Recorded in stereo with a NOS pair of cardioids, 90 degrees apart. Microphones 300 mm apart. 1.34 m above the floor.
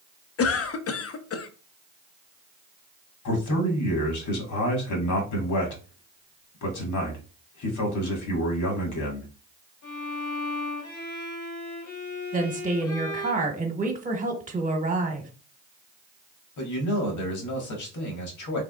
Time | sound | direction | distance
0.4 | a cough | 50° left | 0.8 m
3.2 | a man speaking | 65° left | 1.8 m
9.8 | a violin | 65° left | 1.5 m
12.3 | a woman speaking | 25° right | 1.4 m
16.6 | a man speaking | 65° left | 1.7 m